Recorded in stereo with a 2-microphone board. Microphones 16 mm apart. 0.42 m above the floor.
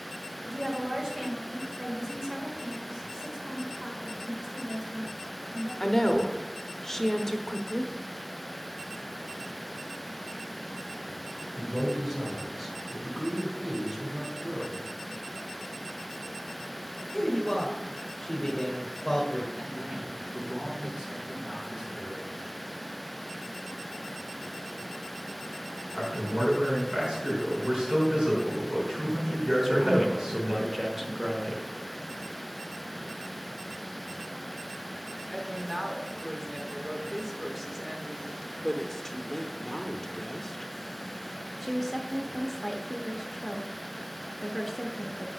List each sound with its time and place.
0.5 s a woman speaking: 35° right (ahead or behind), 2 m
5.8 s a woman speaking: 15° left (ahead or behind), 0.9 m
11.6 s a man speaking: 15° right (ahead or behind), 2.5 m
17.1 s a man speaking: 10° left (ahead or behind), 1.5 m
19.6 s a man speaking: 60° right (ahead or behind), 3 m
25.9 s a man speaking: 65° right (ahead or behind), 4.5 m
29.6 s a man speaking: 25° right (ahead or behind), 1.2 m
35.3 s a woman speaking: 5° right (ahead or behind), 0.9 m
38.6 s a woman speaking: 20° left (ahead or behind), 0.8 m
41.6 s a woman speaking: 5° right (ahead or behind), 0.7 m